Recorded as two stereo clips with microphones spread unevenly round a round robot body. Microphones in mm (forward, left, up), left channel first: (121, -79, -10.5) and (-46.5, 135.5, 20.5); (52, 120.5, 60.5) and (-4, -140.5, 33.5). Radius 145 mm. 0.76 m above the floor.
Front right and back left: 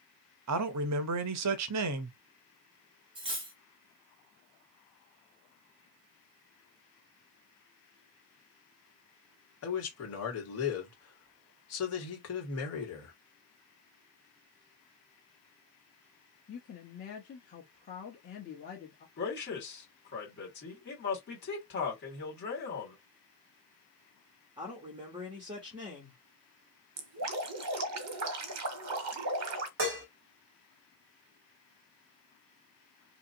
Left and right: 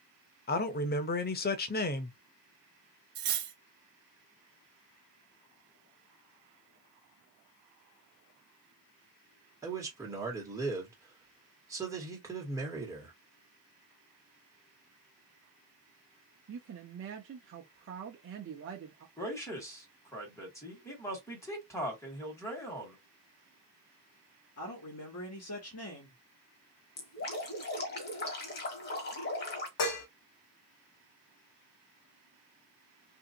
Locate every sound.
0.5 s a man speaking: 130° left, 0.5 m
3.1 s cutlery clinking: 155° right, 0.6 m
9.6 s a man speaking: 25° right, 1.8 m
16.5 s a woman speaking: 100° right, 0.7 m
19.2 s a man speaking: 5° right, 2.0 m
24.6 s a man speaking: 55° left, 1.1 m
27.0 s dripping: 125° left, 0.7 m
29.8 s dishes clattering: 80° left, 1.1 m